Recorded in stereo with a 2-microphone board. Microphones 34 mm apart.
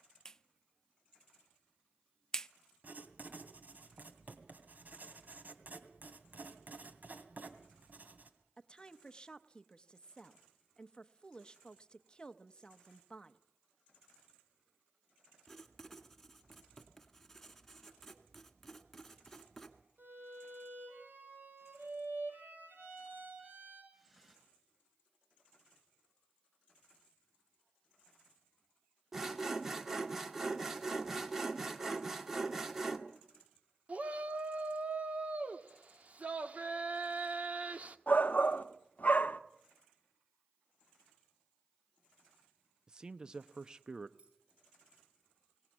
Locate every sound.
0.2 s a clap: 20° left (ahead or behind), 0.6 m
2.8 s writing: 55° right (ahead or behind), 2.5 m
8.6 s a woman speaking: 25° left (ahead or behind), 0.9 m
15.5 s writing: 5° left (ahead or behind), 1.6 m
20.0 s a violin: 70° right (ahead or behind), 7.5 m
23.9 s dripping: 5° right (ahead or behind), 5.5 m
29.1 s sawing: 10° right (ahead or behind), 1.8 m
33.9 s a shout: 40° right (ahead or behind), 1.6 m
38.1 s a shout: 50° left (ahead or behind), 1.1 m
42.9 s a man speaking: 20° right (ahead or behind), 0.7 m
44.2 s keys jangling: 30° right (ahead or behind), 5 m